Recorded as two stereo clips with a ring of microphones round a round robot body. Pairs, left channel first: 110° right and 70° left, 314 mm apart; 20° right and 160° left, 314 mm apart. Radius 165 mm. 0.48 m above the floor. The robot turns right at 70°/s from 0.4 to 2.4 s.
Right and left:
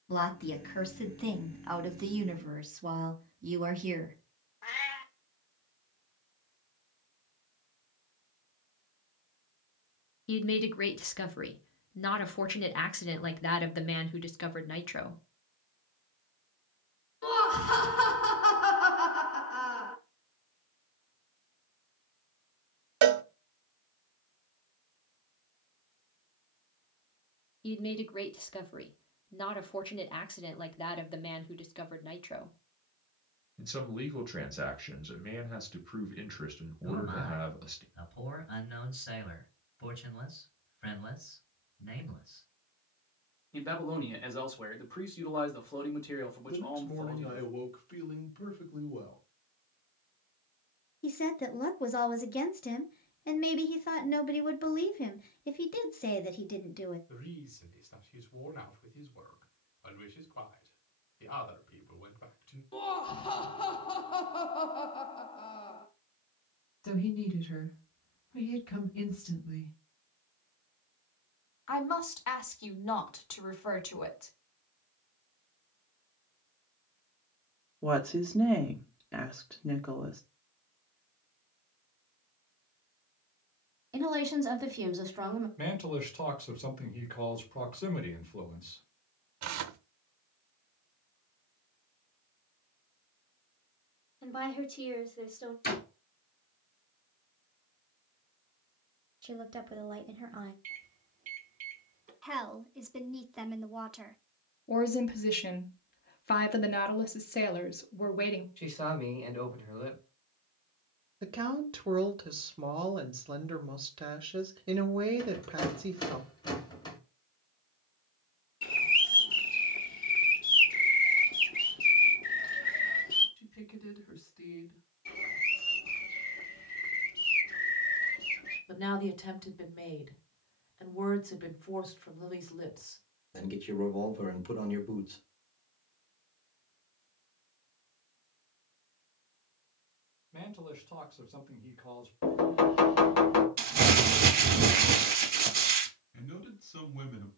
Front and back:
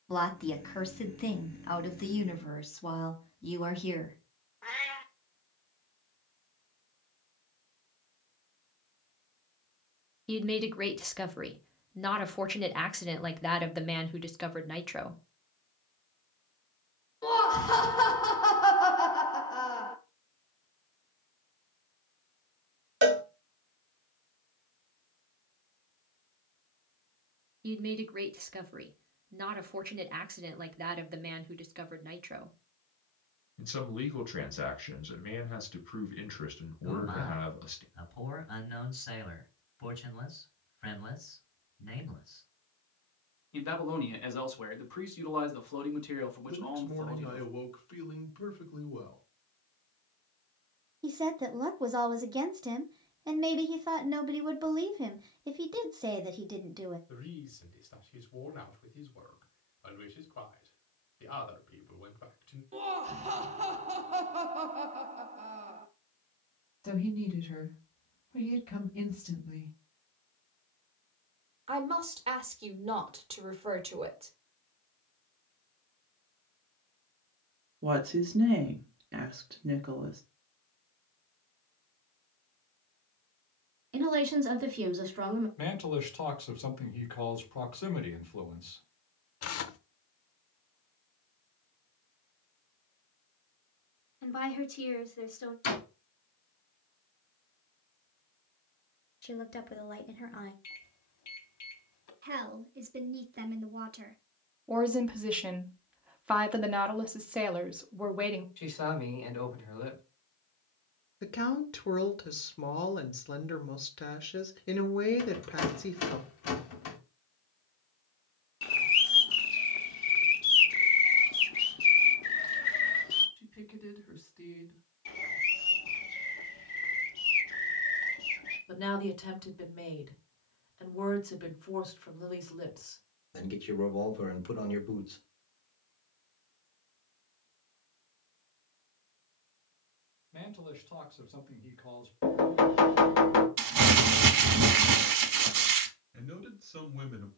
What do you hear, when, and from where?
0.1 s a woman speaking: 110° right, 1.2 m; by 4.2 s 30° left, 1.2 m
4.6 s a cat meowing: 110° right, 1.0 m
10.3 s a woman speaking: 110° right, 0.8 m
17.2 s laughter: 95° right, 1.2 m
23.0 s a cowbell: 100° left, 0.6 m
27.6 s a woman speaking: 175° right, 0.8 m
33.6 s a man speaking: 25° right, 2 m
36.8 s a man speaking: 60° right, 3.5 m
43.5 s a man speaking: 35° right, 1.6 m
46.5 s a man speaking: 55° right, 1.7 m
51.0 s a woman speaking: 135° right, 0.8 m
57.1 s a man speaking: 55° right, 3 m
62.7 s laughter: 165° right, 0.7 m
66.8 s a woman speaking: 85° right, 2 m
71.7 s a woman speaking: 135° right, 1.3 m
77.8 s a woman speaking: 165° left, 0.8 m
83.9 s a woman speaking: 145° left, 1.1 m
85.6 s a man speaking: 50° right, 2.5 m
89.4 s tearing paper: 25° left, 0.5 m
94.2 s a woman speaking: 40° right, 1.5 m
95.6 s a door slam: 50° right, 3 m
99.2 s a woman speaking: straight ahead, 1.0 m
100.6 s a microwave: 5° left, 1.0 m
102.2 s a woman speaking: 155° left, 0.7 m
104.7 s a woman speaking: 120° right, 0.9 m
108.6 s a man speaking: 45° right, 2.5 m
111.2 s a woman speaking: 5° left, 0.8 m
115.2 s a rattle: 35° right, 1.1 m
118.6 s a bird: 55° right, 0.9 m
123.4 s a woman speaking: 105° right, 1.8 m
125.0 s a bird: 50° right, 2.5 m
128.7 s a woman speaking: 65° right, 1.9 m
133.3 s a man speaking: 50° right, 1.8 m
140.3 s a man speaking: 50° right, 2.5 m
142.2 s knocking: 75° right, 1.4 m
143.6 s crumpling: 130° left, 0.6 m
146.1 s a man speaking: 155° right, 1.8 m